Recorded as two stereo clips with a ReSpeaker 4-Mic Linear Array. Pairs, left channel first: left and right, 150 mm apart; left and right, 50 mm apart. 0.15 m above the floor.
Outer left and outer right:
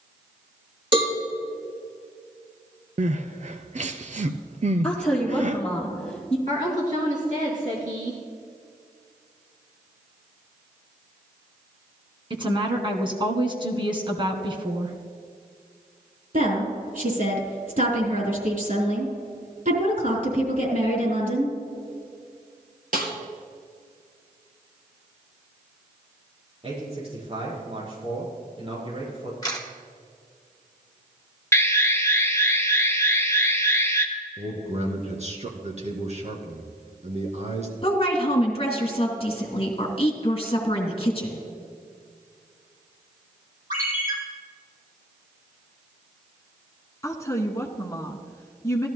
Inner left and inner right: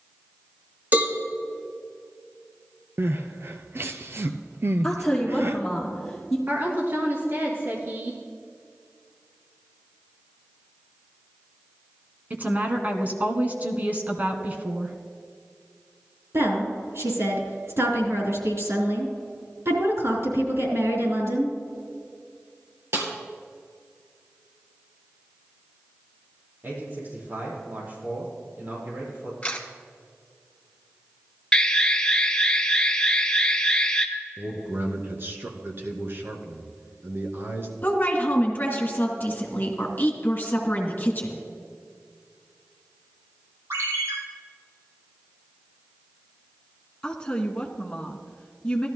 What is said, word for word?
Mm. I'll tell you what, Grandma. You Our Uncle John is dead, said he. It's a matter I was always dubious about before. Belle, she said, stopping her other speech suddenly, at what o'clock do people get married in London? eighteen sixty-five, March fourth, inaugurate foot. Old Grammont had struck the table sharply, and the eyes... Go right home and dress yourself decently, or eat your supper in the kitchen. I'll tell you what, Mamma. You make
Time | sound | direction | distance
0.9 | a cowbell | 35° right (ahead or behind) | 2.0 m
3.0 | crying | 50° right (ahead or behind) | 0.7 m
4.8 | a woman speaking | 5° left (ahead or behind) | 3.5 m
6.5 | a woman speaking | 55° right (ahead or behind) | 2 m
12.3 | a woman speaking | 35° right (ahead or behind) | 1.3 m
16.3 | a woman speaking | 65° right (ahead or behind) | 4 m
22.9 | a snare drum | 65° right (ahead or behind) | 2 m
26.6 | a man speaking | 40° right (ahead or behind) | 4.5 m
29.4 | a camera shutter | 25° left (ahead or behind) | 1.6 m
31.5 | an alarm | 15° left (ahead or behind) | 0.9 m
34.4 | a man speaking | 50° right (ahead or behind) | 1.7 m
37.8 | a woman speaking | 40° left (ahead or behind) | 1.9 m
43.7 | a ringtone | 65° right (ahead or behind) | 3 m
47.0 | a woman speaking | 20° left (ahead or behind) | 1.3 m